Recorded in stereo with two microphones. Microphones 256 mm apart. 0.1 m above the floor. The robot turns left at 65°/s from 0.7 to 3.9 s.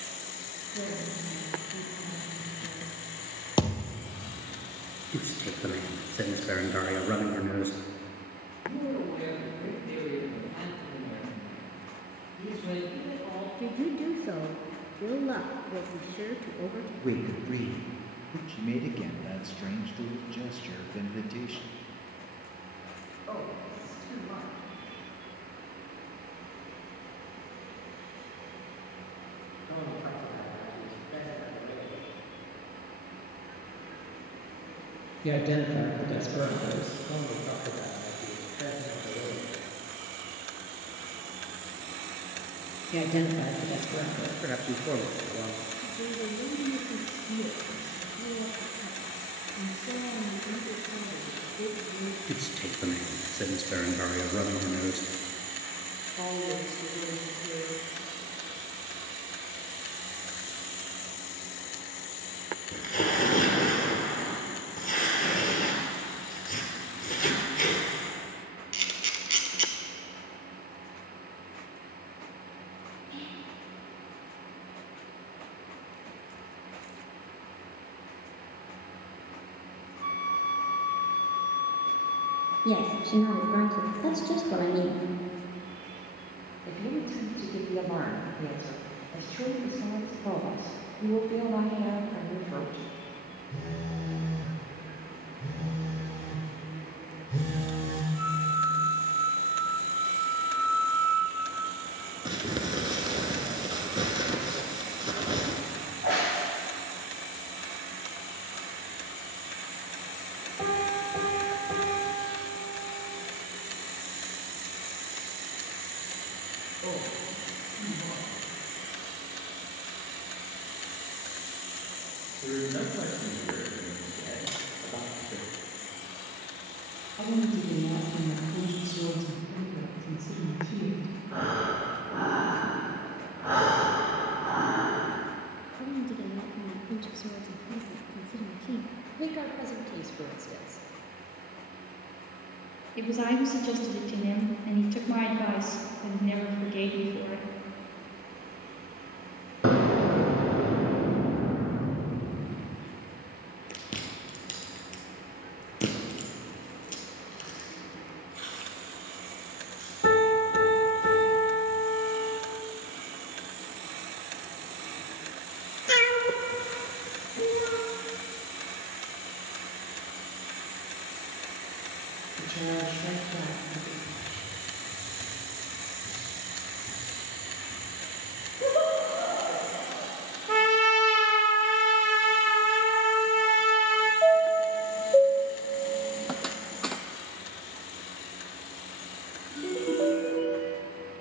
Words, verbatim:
Just take the man, said Miss Berengario, rubbing her nose. Did you do so, ill luck will be sure to overtake. Wait, read. She made again that strange little gesture of invitation. Oh, this is too much. I want to talk to that guy who's desperate already. He identified the desperados. I want to talk to that guy who's desperate already. He identified the desperados. Perhaps before me. Well, there's a lady with the spears. And so on the underside of the big blue. It's take the man, said Miss Berengario, rubbing her nose. Always with your spears. Yes, she nodded brightly. That's just what I mean. If you would choose to give the alarm, yes, as true as science told us, you will feel my hand on your throat. There's no question here, instead, about the trip. I wanted to get out from my closed swords and playgrounds and sit in the field. I wanted to get out from my closed swords and playgrounds and sit in the field. Take our present case, for instance. It was I who suggested it to him, and he took my advice, and never forgave me for it. The child shrank back with a blush.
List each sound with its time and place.
0.7 s a woman speaking: 120° left, 3 m; by 3.0 s 25° right, 3 m
3.6 s a thud: 20° left (ahead or behind), 0.9 m; by 4.2 s centre (ahead or behind), 0.9 m
5.1 s a man speaking: 10° left (ahead or behind), 1.1 m
8.6 s a man speaking: 15° right (ahead or behind), 4.5 m
13.6 s a woman speaking: 10° right (ahead or behind), 1.3 m
17.0 s a man speaking: 15° right (ahead or behind), 1.5 m
18.5 s a man speaking: 5° right (ahead or behind), 1.7 m
23.3 s a man speaking: centre (ahead or behind), 5.5 m
29.7 s a man speaking: 65° left (ahead or behind), 3 m
35.2 s a woman speaking: 25° left (ahead or behind), 1.6 m
37.1 s a man speaking: 45° left (ahead or behind), 2 m
42.9 s a woman speaking: 30° left (ahead or behind), 1.8 m
44.4 s a man speaking: centre (ahead or behind), 1.2 m
45.8 s a woman speaking: 50° left (ahead or behind), 2.0 m
52.3 s a man speaking: centre (ahead or behind), 1.3 m
56.2 s a woman speaking: 15° right (ahead or behind), 1.5 m
62.7 s tearing paper: 35° left (ahead or behind), 2 m
68.7 s a camera shutter: 60° right (ahead or behind), 1.0 m
73.1 s whispering: 50° right (ahead or behind), 2.5 m
80.0 s a flute: 45° left (ahead or behind), 0.7 m
82.7 s a woman speaking: 15° left (ahead or behind), 1.7 m
86.7 s a woman speaking: 10° left (ahead or behind), 3 m
93.5 s a phone buzzing: 10° left (ahead or behind), 2.5 m
98.1 s a flute: 25° left (ahead or behind), 4.5 m
102.2 s crumpling: 20° right (ahead or behind), 1.0 m
105.9 s a crack: 45° right (ahead or behind), 4.5 m
110.6 s a piano: 20° right (ahead or behind), 3 m
116.8 s a man speaking: 40° right (ahead or behind), 4.5 m
122.4 s a man speaking: 10° left (ahead or behind), 5 m
124.5 s tapping: 25° right (ahead or behind), 1.8 m
127.2 s a woman speaking: 30° left (ahead or behind), 4 m
131.3 s breathing: 10° right (ahead or behind), 4.5 m
135.8 s a woman speaking: 20° left (ahead or behind), 1.1 m
139.2 s a woman speaking: 15° right (ahead or behind), 1.6 m
142.9 s a woman speaking: 35° left (ahead or behind), 2 m
149.6 s an explosion: 65° right (ahead or behind), 3 m
153.7 s chewing: 35° left (ahead or behind), 1.6 m
160.0 s a piano: 55° left (ahead or behind), 3.5 m
165.9 s a cat meowing: 55° left (ahead or behind), 0.7 m
172.4 s a woman speaking: 40° right (ahead or behind), 3 m
174.0 s whispering: 25° right (ahead or behind), 4.5 m
178.6 s laughter: 30° left (ahead or behind), 4.5 m
180.5 s a trumpet: 30° right (ahead or behind), 2 m
184.2 s a chime: centre (ahead or behind), 0.6 m
189.5 s a ringtone: 5° right (ahead or behind), 4 m